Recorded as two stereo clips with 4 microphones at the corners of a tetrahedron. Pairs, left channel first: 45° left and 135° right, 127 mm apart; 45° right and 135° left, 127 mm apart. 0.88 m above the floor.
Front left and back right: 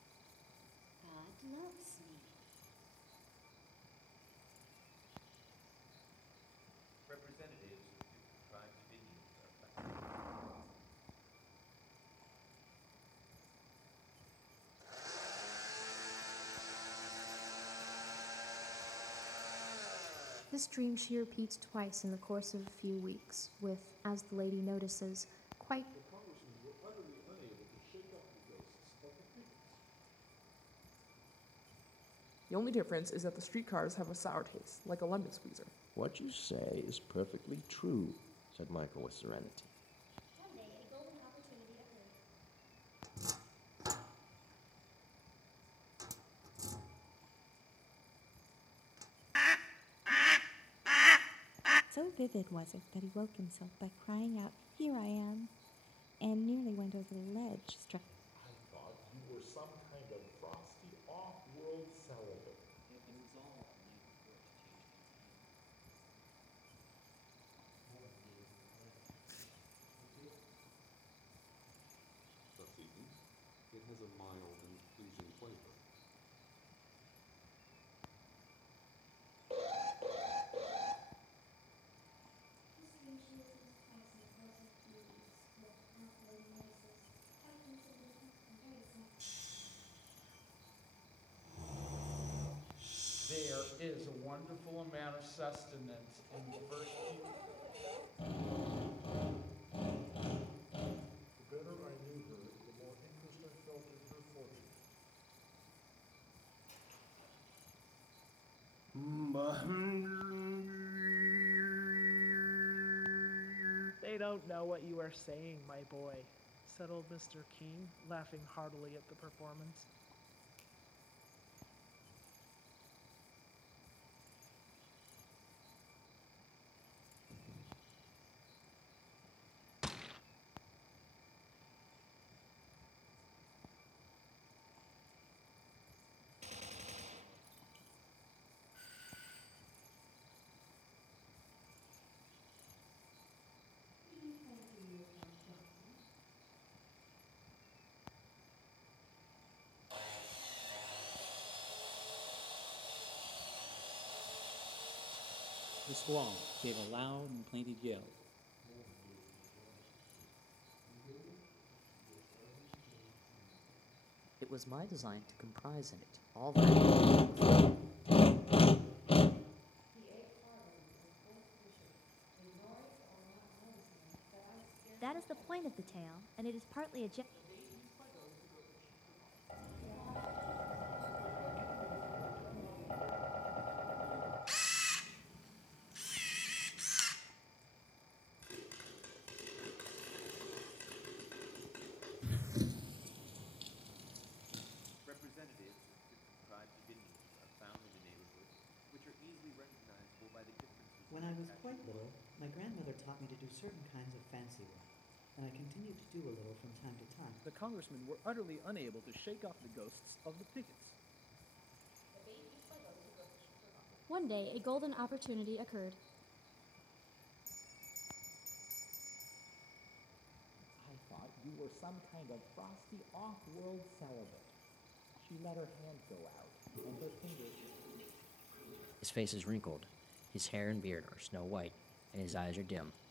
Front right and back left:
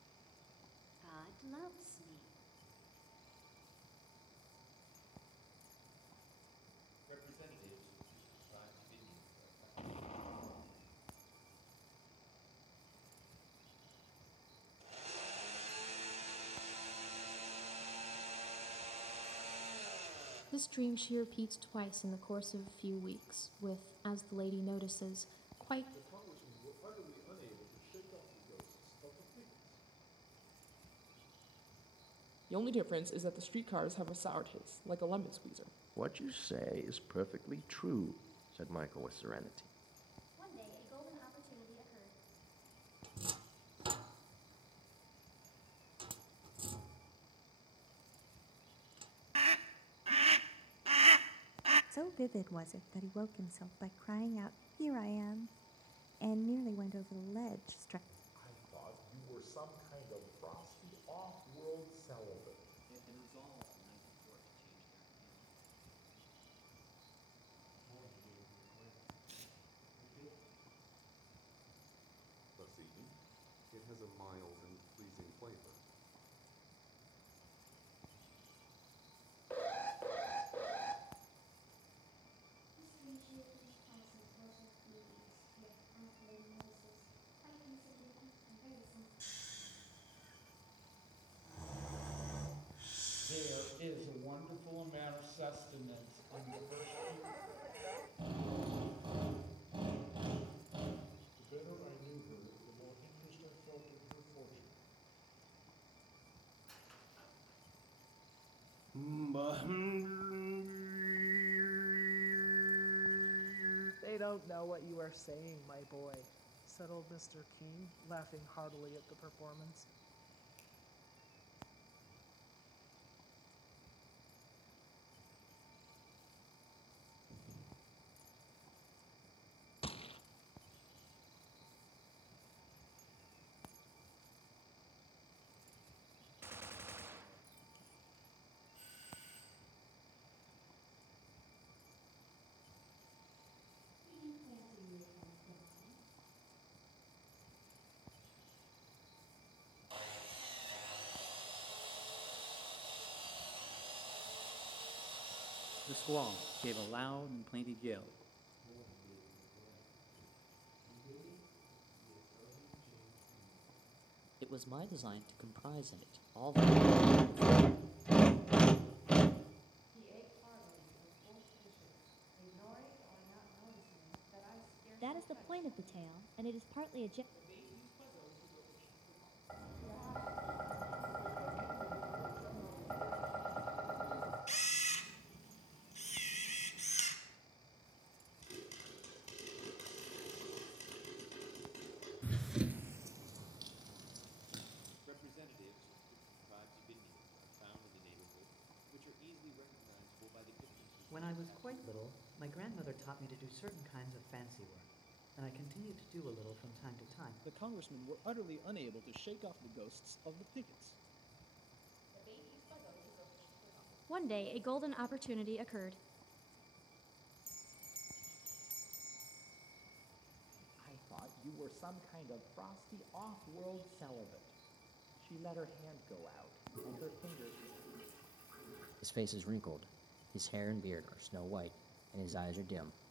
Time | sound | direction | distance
1.0 | a woman speaking | 145° right | 2.5 m
7.1 | a man speaking | 30° right | 4.5 m
9.8 | an explosion | 70° right | 0.5 m
14.8 | a blender | 165° left | 3 m
20.5 | a woman speaking | 80° right | 1.1 m
25.9 | a man speaking | 100° right | 3.5 m
32.5 | a woman speaking | 105° left | 0.9 m
36.0 | a man speaking | 60° left | 0.7 m
40.4 | a woman speaking | 120° right | 5.5 m
43.0 | a cupboard door | 170° left | 0.7 m
49.4 | a scream | 140° left | 0.5 m
51.9 | a woman speaking | 20° left | 0.6 m
58.1 | a man speaking | 15° left | 4 m
62.9 | a man speaking | 125° right | 8.5 m
67.9 | a man speaking | 50° left | 7.5 m
69.3 | tearing paper | 110° left | 3 m
72.6 | a man speaking | 75° left | 3 m
79.5 | an alarm | 120° right | 2.5 m
82.8 | a woman speaking | 70° left | 8 m
89.2 | snoring | 120° right | 8 m
93.2 | a woman speaking | 135° left | 4.5 m
96.2 | a squeak | 155° right | 1.1 m
98.2 | a drill | 85° left | 5.5 m
101.4 | a man speaking | 70° right | 5 m
106.7 | a squeak | 45° left | 4.5 m
108.9 | singing | 170° left | 1.4 m
114.0 | a woman speaking | 25° right | 0.7 m
120.6 | a finger snap | 40° right | 4 m
127.2 | a thud | 160° left | 6 m
129.8 | a gunshot | 50° right | 0.6 m
136.4 | a gunshot | 155° right | 0.8 m
138.7 | a doorbell | 35° right | 4.5 m
144.1 | a woman speaking | 120° left | 9.5 m
149.9 | sawing | straight behind | 4.5 m
155.9 | a man speaking | 120° right | 1.2 m
158.6 | a man speaking | 75° left | 9 m
164.4 | a man speaking | 170° left | 1.0 m
166.6 | a drill | 35° left | 0.8 m
169.9 | a woman speaking | 45° left | 5 m
175.0 | a woman speaking | 135° left | 0.5 m
177.3 | a woman speaking | 15° right | 8.5 m
179.5 | tapping | 30° left | 6.5 m
184.5 | a camera shutter | 50° right | 2.0 m
188.4 | a pop | 25° right | 7.5 m
192.2 | running footsteps | 65° right | 0.8 m
195.1 | a man speaking | 115° left | 2.5 m
201.1 | a man speaking | 35° left | 2.5 m
207.4 | a man speaking | 150° left | 0.7 m
212.1 | a woman speaking | 175° left | 6 m
214.1 | a woman speaking | 125° right | 0.9 m
217.5 | a bell | 10° right | 0.7 m
220.6 | a man speaking | 45° left | 1.4 m
226.7 | a toilet flushing | 150° right | 6.5 m
229.0 | a man speaking | 140° left | 0.5 m